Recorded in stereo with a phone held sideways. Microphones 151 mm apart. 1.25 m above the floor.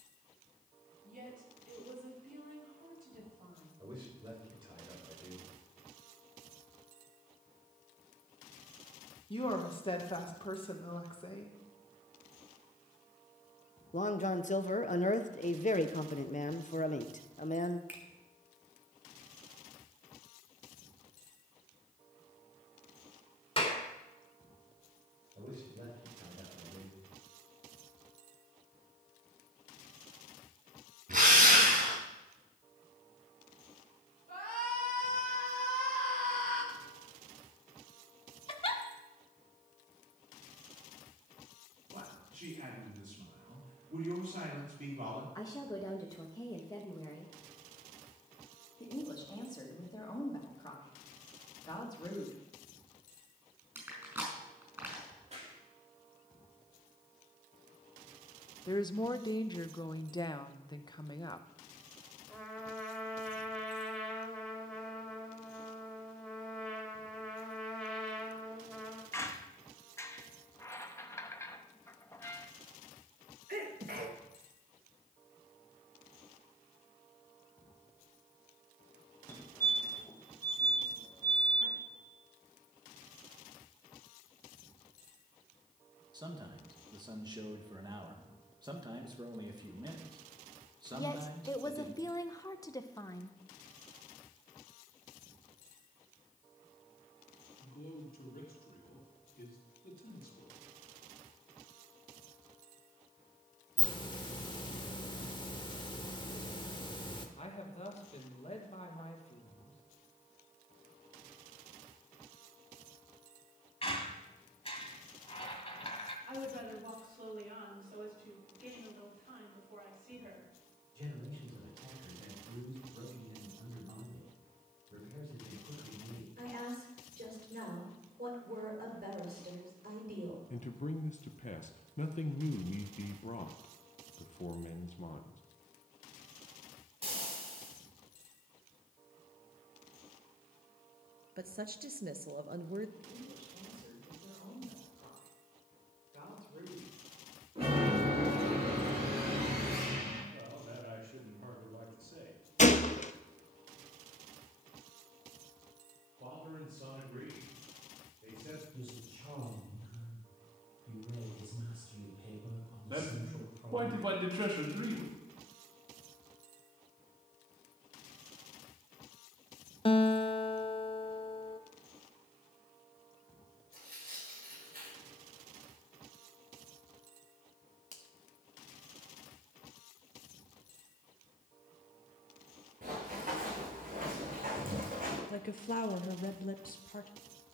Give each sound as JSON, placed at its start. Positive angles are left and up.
{"t": 1.0, "sound": "a woman speaking", "side_deg": -65, "distance_m": 5.5}
{"t": 3.8, "sound": "a man speaking", "side_deg": -35, "distance_m": 6.0}
{"t": 9.3, "sound": "a woman speaking", "side_deg": 35, "distance_m": 1.5}
{"t": 13.9, "sound": "a man speaking", "side_deg": 55, "distance_m": 0.8}
{"t": 17.9, "sound": "a finger snap", "side_deg": -10, "distance_m": 1.8}
{"t": 23.6, "sound": "a clap", "side_deg": 40, "distance_m": 2.5}
{"t": 25.4, "sound": "a man speaking", "side_deg": -55, "distance_m": 5.5}
{"t": 31.1, "sound": "a drill", "side_deg": -60, "distance_m": 4.5}
{"t": 34.3, "sound": "a shout", "side_deg": -85, "distance_m": 6.0}
{"t": 38.5, "sound": "a giggle", "side_deg": 40, "distance_m": 1.3}
{"t": 41.9, "sound": "a man speaking", "side_deg": -60, "distance_m": 4.0}
{"t": 45.4, "sound": "a woman speaking", "side_deg": 25, "distance_m": 1.0}
{"t": 48.8, "sound": "a woman speaking", "side_deg": 25, "distance_m": 2.0}
{"t": 53.8, "sound": "crushing", "side_deg": -15, "distance_m": 5.0}
{"t": 55.1, "sound": "a crack", "side_deg": -45, "distance_m": 2.5}
{"t": 58.7, "sound": "a woman speaking", "side_deg": 30, "distance_m": 0.7}
{"t": 62.3, "sound": "a trumpet", "side_deg": 0, "distance_m": 3.0}
{"t": 69.1, "sound": "a squeak", "side_deg": 15, "distance_m": 0.7}
{"t": 73.5, "sound": "a sneeze", "side_deg": -80, "distance_m": 1.3}
{"t": 79.3, "sound": "a fire alarm", "side_deg": 15, "distance_m": 2.0}
{"t": 86.1, "sound": "a man speaking", "side_deg": -30, "distance_m": 1.8}
{"t": 90.9, "sound": "a woman speaking", "side_deg": 20, "distance_m": 0.9}
{"t": 97.6, "sound": "a man speaking", "side_deg": 75, "distance_m": 3.0}
{"t": 103.8, "sound": "a hiss", "side_deg": 30, "distance_m": 1.1}
{"t": 107.4, "sound": "a man speaking", "side_deg": 45, "distance_m": 1.8}
{"t": 113.8, "sound": "a squeak", "side_deg": 40, "distance_m": 1.6}
{"t": 116.3, "sound": "a woman speaking", "side_deg": -65, "distance_m": 6.5}
{"t": 121.0, "sound": "a man speaking", "side_deg": -40, "distance_m": 7.5}
{"t": 126.4, "sound": "a woman speaking", "side_deg": -85, "distance_m": 5.0}
{"t": 130.5, "sound": "a man speaking", "side_deg": 50, "distance_m": 0.7}
{"t": 137.0, "sound": "frying", "side_deg": -40, "distance_m": 3.0}
{"t": 141.4, "sound": "a woman speaking", "side_deg": -75, "distance_m": 0.7}
{"t": 143.0, "sound": "a woman speaking", "side_deg": -85, "distance_m": 6.0}
{"t": 147.6, "sound": "a chime", "side_deg": -40, "distance_m": 7.5}
{"t": 150.3, "sound": "a man speaking", "side_deg": -80, "distance_m": 3.0}
{"t": 152.6, "sound": "a gunshot", "side_deg": 50, "distance_m": 0.6}
{"t": 156.2, "sound": "a man speaking", "side_deg": -70, "distance_m": 5.5}
{"t": 158.7, "sound": "a woman speaking", "side_deg": -40, "distance_m": 4.0}
{"t": 162.9, "sound": "a man speaking", "side_deg": -30, "distance_m": 2.5}
{"t": 169.8, "sound": "a guitar", "side_deg": 35, "distance_m": 0.6}
{"t": 173.7, "sound": "tearing paper", "side_deg": -85, "distance_m": 5.0}
{"t": 177.9, "sound": "a finger snap", "side_deg": 50, "distance_m": 1.4}
{"t": 182.8, "sound": "running footsteps", "side_deg": -60, "distance_m": 5.0}
{"t": 185.3, "sound": "a woman speaking", "side_deg": 65, "distance_m": 0.6}